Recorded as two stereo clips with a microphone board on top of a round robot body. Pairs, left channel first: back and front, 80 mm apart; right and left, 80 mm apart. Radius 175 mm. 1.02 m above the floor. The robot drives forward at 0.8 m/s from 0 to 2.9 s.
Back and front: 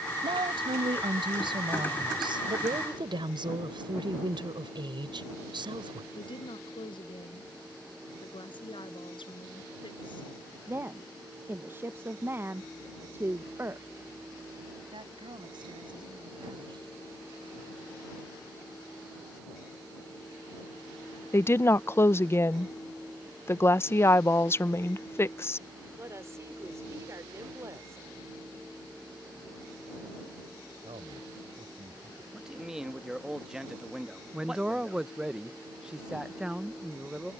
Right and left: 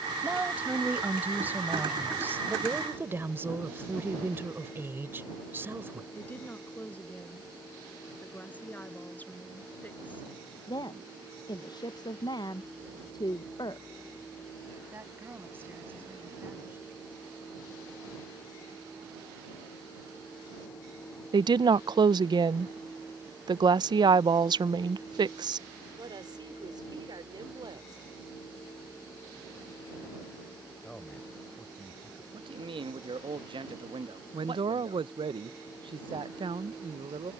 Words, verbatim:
Now turn we unto Sir Marhaus, that rode with the damsel of thirty winter of age southward. They did not close again, but the glassy eyeballs remained fixed. Then, in the ships of man, to earth. That girl upstairs is Lady Fanny. They did not close again. The glassy eyeballs remained fixed. Let us see whose feet are nimblest. Tell me, what do you think? What do you mean with your old gent at the window? When what Dora window? was ready, she sat down in the little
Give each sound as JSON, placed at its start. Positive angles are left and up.
{"t": 0.2, "sound": "a woman speaking", "azimuth_deg": 20}
{"t": 6.2, "sound": "a woman speaking", "azimuth_deg": -160}
{"t": 10.7, "sound": "a woman speaking", "azimuth_deg": -60}
{"t": 14.9, "sound": "a woman speaking", "azimuth_deg": 25}
{"t": 21.3, "sound": "a woman speaking", "azimuth_deg": 120}
{"t": 26.0, "sound": "a woman speaking", "azimuth_deg": 55}
{"t": 30.8, "sound": "a man speaking", "azimuth_deg": -15}
{"t": 32.3, "sound": "a man speaking", "azimuth_deg": 85}
{"t": 34.3, "sound": "a man speaking", "azimuth_deg": 85}